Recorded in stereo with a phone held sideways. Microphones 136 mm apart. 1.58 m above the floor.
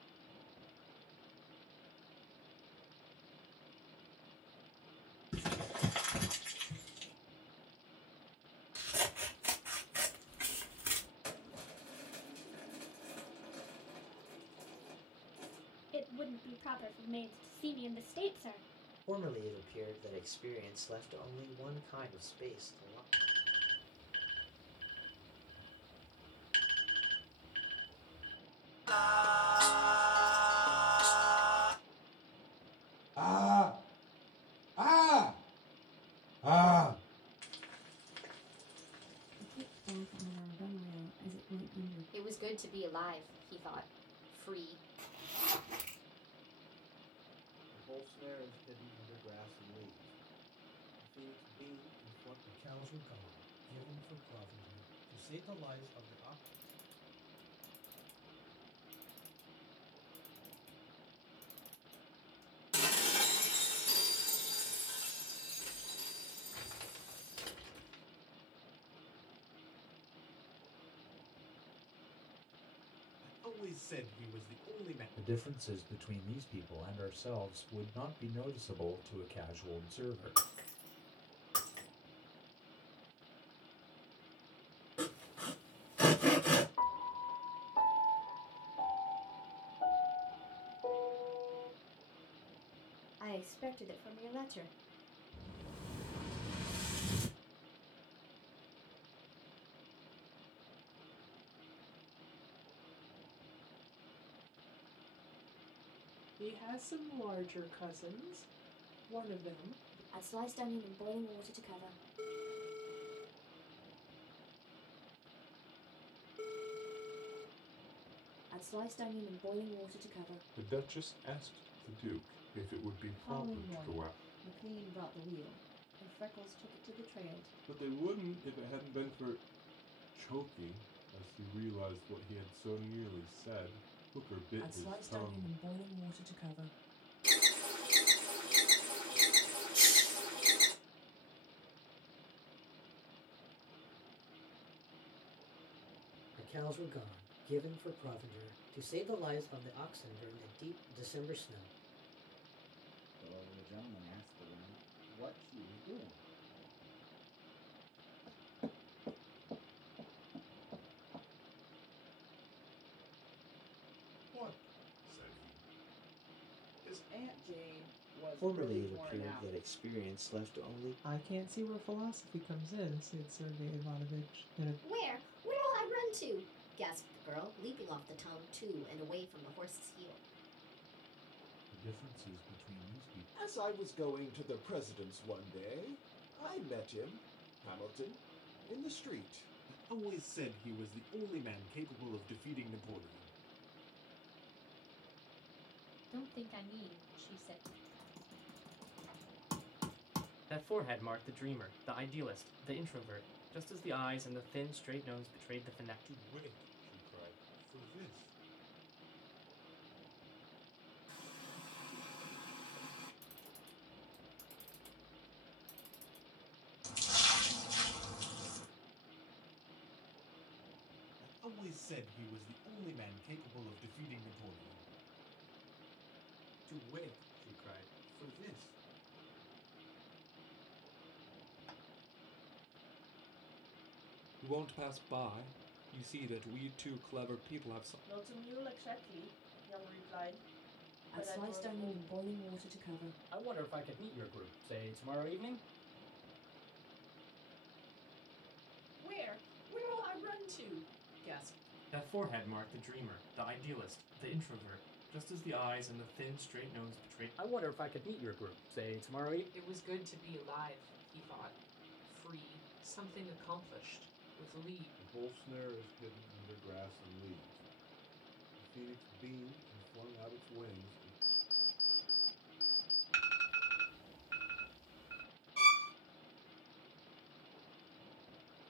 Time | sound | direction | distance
5.3 | crumpling | 5° right (ahead or behind) | 1.6 m
8.8 | scissors | 15° right (ahead or behind) | 0.6 m
11.2 | keys jangling | 5° right (ahead or behind) | 1.3 m
15.9 | a woman speaking | 40° left (ahead or behind) | 0.8 m
19.1 | a man speaking | 70° right (ahead or behind) | 1.2 m
23.1 | an alarm | 70° right (ahead or behind) | 1.0 m
28.9 | singing | 35° right (ahead or behind) | 0.6 m
33.2 | a scream | 45° right (ahead or behind) | 1.7 m
37.4 | frying | 20° left (ahead or behind) | 1.1 m
39.4 | a woman speaking | 45° right (ahead or behind) | 1.6 m
42.1 | a woman speaking | 35° right (ahead or behind) | 1.2 m
45.0 | a zipper | 70° right (ahead or behind) | 0.6 m
47.7 | a man speaking | 30° right (ahead or behind) | 1.4 m
52.5 | a man speaking | 65° right (ahead or behind) | 1.0 m
56.5 | a camera shutter | 50° right (ahead or behind) | 0.8 m
62.7 | dishes clattering | 40° left (ahead or behind) | 1.0 m
66.5 | crumpling | 30° right (ahead or behind) | 1.4 m
73.2 | a man speaking | 10° left (ahead or behind) | 1.1 m
75.2 | a man speaking | centre (ahead or behind) | 1.1 m
80.4 | breaking glass | 30° left (ahead or behind) | 1.1 m
85.0 | sawing | 10° left (ahead or behind) | 0.8 m
86.8 | a piano | 45° left (ahead or behind) | 0.6 m
93.2 | a woman speaking | 15° left (ahead or behind) | 1.1 m
95.3 | an explosion | 30° left (ahead or behind) | 1.0 m
106.4 | a woman speaking | 40° right (ahead or behind) | 1.3 m
110.1 | a woman speaking | 40° right (ahead or behind) | 1.1 m
112.2 | a phone ringing | 15° right (ahead or behind) | 1.2 m
118.5 | a woman speaking | 75° right (ahead or behind) | 0.6 m
120.6 | a man speaking | 35° right (ahead or behind) | 0.9 m
123.1 | a woman speaking | 15° right (ahead or behind) | 0.7 m
127.7 | a man speaking | 75° right (ahead or behind) | 0.7 m
134.6 | a woman speaking | 5° right (ahead or behind) | 1.2 m
137.2 | an alarm | 35° right (ahead or behind) | 1.4 m
139.7 | a hiss | 35° right (ahead or behind) | 1.9 m
146.4 | a man speaking | 80° right | 0.8 m
153.2 | a man speaking | 60° right (ahead or behind) | 0.6 m
158.3 | knocking | 60° right (ahead or behind) | 1.4 m
164.3 | a man speaking | 60° right (ahead or behind) | 1.5 m
167.1 | a woman speaking | 70° right (ahead or behind) | 0.8 m
168.4 | a man speaking | 55° right (ahead or behind) | 0.6 m
171.0 | a woman speaking | 35° right (ahead or behind) | 0.7 m
174.8 | a woman speaking | 60° right (ahead or behind) | 1.0 m
181.7 | a man speaking | 50° right (ahead or behind) | 1.7 m
183.3 | a man speaking | 40° left (ahead or behind) | 0.6 m
189.7 | a man speaking | 65° right (ahead or behind) | 0.8 m
196.1 | a woman speaking | 25° left (ahead or behind) | 1.0 m
197.7 | typing on a keyboard | 25° right (ahead or behind) | 0.7 m
200.5 | a man speaking | 5° left (ahead or behind) | 0.8 m
206.1 | a man speaking | 65° right (ahead or behind) | 0.8 m
211.1 | a running tap | 35° left (ahead or behind) | 0.7 m
213.2 | a camera shutter | 25° right (ahead or behind) | 1.8 m
216.8 | a splash | 25° left (ahead or behind) | 0.8 m
221.2 | a man speaking | 55° right (ahead or behind) | 1.0 m
226.7 | a man speaking | 20° left (ahead or behind) | 1.0 m
231.7 | tapping | 15° right (ahead or behind) | 0.5 m
234.4 | a man speaking | 60° right (ahead or behind) | 0.5 m
238.1 | a woman speaking | 20° right (ahead or behind) | 1.5 m
241.1 | a woman speaking | 55° right (ahead or behind) | 1.8 m
243.3 | a man speaking | 55° right (ahead or behind) | 1.6 m
249.0 | a woman speaking | 60° right (ahead or behind) | 1.0 m
251.9 | a man speaking | 75° right (ahead or behind) | 1.3 m
257.4 | a man speaking | 20° left (ahead or behind) | 0.5 m
259.5 | a woman speaking | 25° right (ahead or behind) | 1.3 m
265.0 | a man speaking | 70° right (ahead or behind) | 0.9 m
271.2 | an alarm clock | 15° left (ahead or behind) | 0.9 m
273.1 | an alarm | 20° right (ahead or behind) | 0.9 m
275.6 | a violin | 45° left (ahead or behind) | 0.8 m